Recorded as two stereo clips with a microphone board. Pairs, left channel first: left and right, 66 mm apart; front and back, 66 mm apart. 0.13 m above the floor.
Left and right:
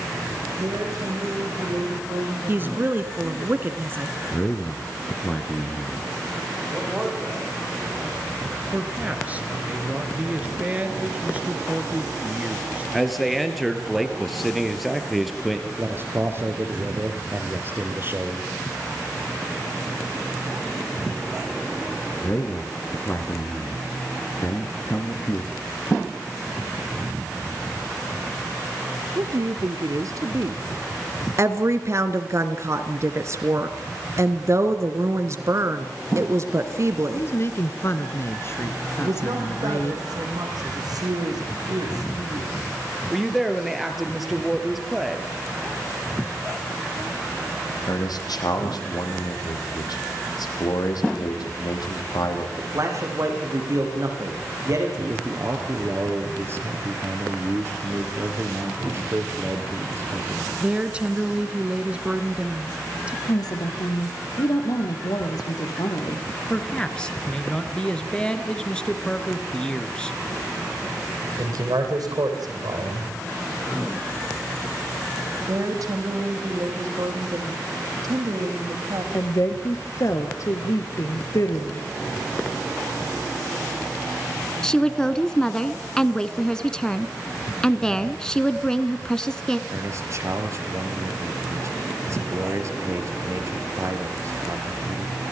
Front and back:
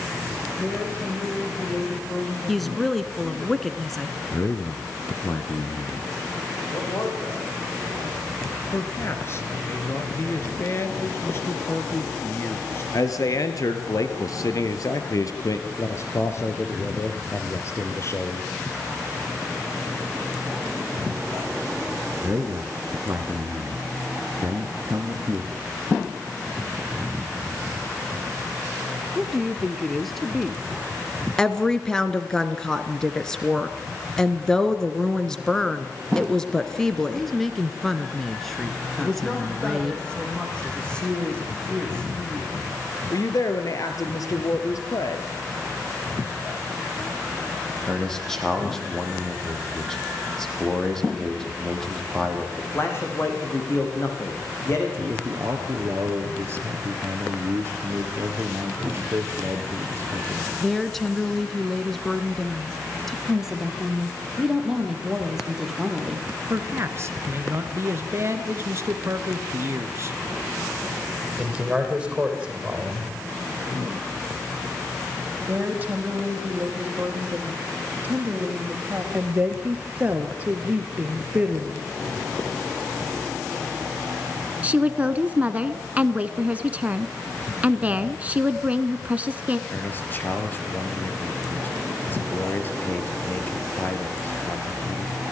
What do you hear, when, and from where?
0.6 s a woman speaking: 65° right, 10 m; by 3.5 s 60° right, 11.5 m
2.5 s a woman speaking: 85° right, 1.2 m
4.3 s a man speaking: 35° left, 1.7 m
6.7 s a man speaking: 15° right, 9.5 m
8.7 s a man speaking: 30° right, 2.5 m
12.9 s a man speaking: straight ahead, 2.5 m
15.8 s a man speaking: 40° right, 3 m
22.2 s a man speaking: 130° left, 2 m
29.1 s a woman speaking: 85° right, 1.9 m
31.4 s a woman speaking: 75° right, 1.6 m
37.1 s a woman speaking: 85° left, 1.4 m
39.0 s a man speaking: 75° right, 6 m
43.1 s a woman speaking: 5° right, 3 m
47.9 s a man speaking: 85° left, 5 m
52.6 s a man speaking: 50° right, 8 m
55.0 s a man speaking: 135° right, 3 m
60.6 s a woman speaking: 75° right, 1.1 m
63.2 s a woman speaking: 95° left, 4.5 m
66.5 s a man speaking: 160° left, 2 m
71.4 s a man speaking: 105° right, 7 m
75.5 s a woman speaking: 115° right, 4.5 m
79.1 s a woman speaking: 115° left, 3 m
84.6 s a woman speaking: 155° left, 1.2 m
89.7 s a man speaking: 55° right, 2.5 m